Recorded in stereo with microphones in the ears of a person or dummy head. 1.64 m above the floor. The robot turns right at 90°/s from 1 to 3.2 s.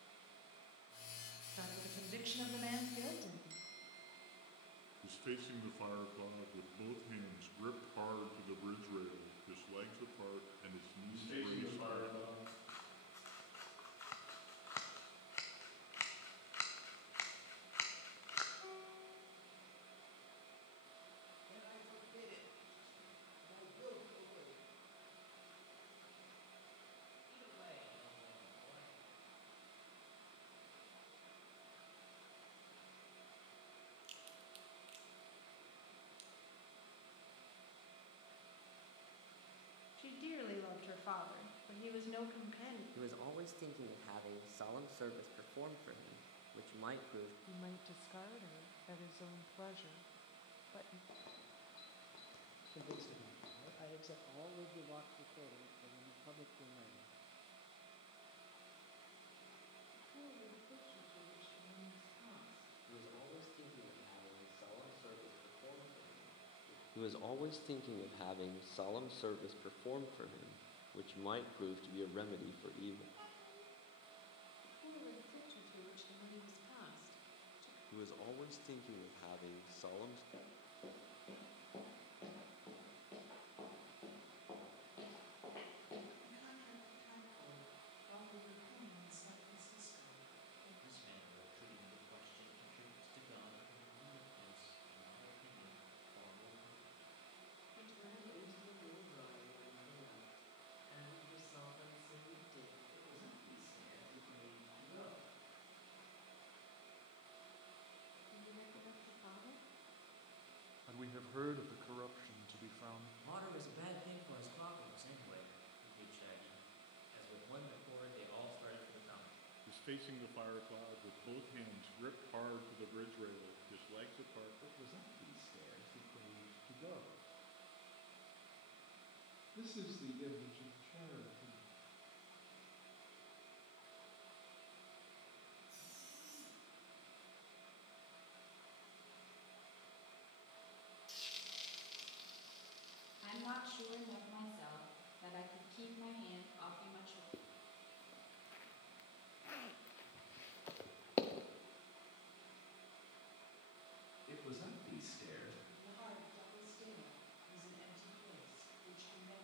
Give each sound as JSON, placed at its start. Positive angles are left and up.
{"t": 1.6, "sound": "a woman speaking", "azimuth_deg": -105, "distance_m": 1.7}
{"t": 3.5, "sound": "a bell", "side_deg": -40, "distance_m": 1.6}
{"t": 5.0, "sound": "a man speaking", "side_deg": -80, "distance_m": 0.6}
{"t": 11.1, "sound": "a man speaking", "side_deg": 50, "distance_m": 3.5}
{"t": 12.5, "sound": "scissors", "side_deg": 15, "distance_m": 0.7}
{"t": 18.6, "sound": "a piano", "side_deg": 25, "distance_m": 5.5}
{"t": 21.5, "sound": "a man speaking", "side_deg": -45, "distance_m": 1.7}
{"t": 27.3, "sound": "a man speaking", "side_deg": 0, "distance_m": 2.0}
{"t": 34.0, "sound": "a crack", "side_deg": -35, "distance_m": 0.9}
{"t": 40.0, "sound": "a woman speaking", "side_deg": 30, "distance_m": 1.2}
{"t": 43.0, "sound": "a man speaking", "side_deg": -65, "distance_m": 0.6}
{"t": 47.5, "sound": "a woman speaking", "side_deg": 20, "distance_m": 0.6}
{"t": 51.1, "sound": "keys jangling", "side_deg": 45, "distance_m": 1.0}
{"t": 52.8, "sound": "a man speaking", "side_deg": 30, "distance_m": 1.1}
{"t": 54.3, "sound": "a man speaking", "side_deg": -10, "distance_m": 0.5}
{"t": 59.9, "sound": "a woman speaking", "side_deg": -10, "distance_m": 3.5}
{"t": 62.9, "sound": "a man speaking", "side_deg": 50, "distance_m": 2.5}
{"t": 67.0, "sound": "a man speaking", "side_deg": 30, "distance_m": 0.7}
{"t": 73.2, "sound": "a child speaking", "side_deg": -25, "distance_m": 1.2}
{"t": 74.6, "sound": "a woman speaking", "side_deg": 85, "distance_m": 1.4}
{"t": 77.9, "sound": "a man speaking", "side_deg": 70, "distance_m": 0.5}
{"t": 80.3, "sound": "running footsteps", "side_deg": 5, "distance_m": 1.7}
{"t": 86.2, "sound": "a woman speaking", "side_deg": -70, "distance_m": 4.0}
{"t": 90.8, "sound": "a man speaking", "side_deg": -45, "distance_m": 1.3}
{"t": 97.8, "sound": "a woman speaking", "side_deg": 30, "distance_m": 3.5}
{"t": 102.9, "sound": "a man speaking", "side_deg": -50, "distance_m": 3.0}
{"t": 108.3, "sound": "a woman speaking", "side_deg": 40, "distance_m": 0.8}
{"t": 110.9, "sound": "a man speaking", "side_deg": -20, "distance_m": 0.6}
{"t": 113.2, "sound": "a man speaking", "side_deg": -85, "distance_m": 1.5}
{"t": 119.7, "sound": "a man speaking", "side_deg": -35, "distance_m": 0.5}
{"t": 124.6, "sound": "a man speaking", "side_deg": -35, "distance_m": 1.0}
{"t": 129.6, "sound": "a man speaking", "side_deg": 0, "distance_m": 1.6}
{"t": 135.7, "sound": "a zipper", "side_deg": -45, "distance_m": 4.5}
{"t": 141.1, "sound": "frying", "side_deg": 5, "distance_m": 1.0}
{"t": 143.2, "sound": "a woman speaking", "side_deg": 45, "distance_m": 2.5}
{"t": 147.3, "sound": "a zipper", "side_deg": 20, "distance_m": 0.6}
{"t": 154.3, "sound": "a man speaking", "side_deg": 75, "distance_m": 4.0}
{"t": 155.7, "sound": "a woman speaking", "side_deg": -15, "distance_m": 5.0}